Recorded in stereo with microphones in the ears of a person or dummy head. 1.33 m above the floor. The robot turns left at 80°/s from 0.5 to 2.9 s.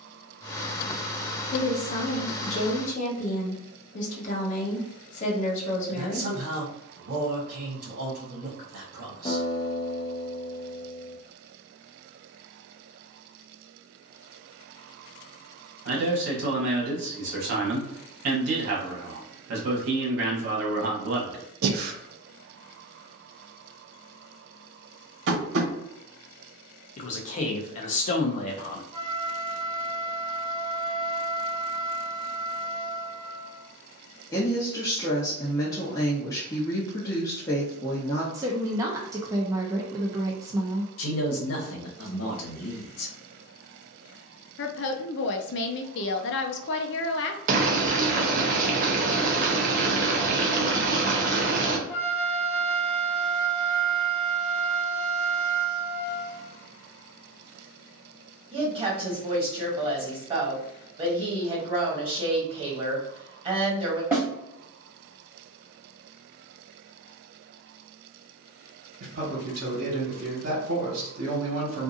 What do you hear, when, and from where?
1.5 s a woman speaking: 155° left, 1.1 m; by 6.3 s 45° left, 1.1 m
5.9 s a man speaking: 55° right (ahead or behind), 1.5 m
9.2 s a guitar: 25° left (ahead or behind), 0.6 m
15.8 s a man speaking: 70° right (ahead or behind), 1.1 m
21.6 s breathing: 55° right (ahead or behind), 0.7 m
25.3 s tapping: 75° right (ahead or behind), 1.1 m
27.0 s a man speaking: 45° left (ahead or behind), 0.6 m
28.9 s a flute: 30° right (ahead or behind), 1.5 m
34.3 s a woman speaking: 20° left (ahead or behind), 0.7 m
38.3 s a woman speaking: 15° right (ahead or behind), 0.5 m
41.0 s a man speaking: 80° left, 1.0 m
44.6 s a woman speaking: 65° left (ahead or behind), 0.5 m
47.5 s boiling: 40° right (ahead or behind), 0.6 m
51.9 s a flute: 25° left (ahead or behind), 1.5 m
58.5 s a woman speaking: 25° right (ahead or behind), 1.4 m
64.1 s a snare drum: 10° right (ahead or behind), 1.2 m
69.0 s a man speaking: 70° right (ahead or behind), 1.2 m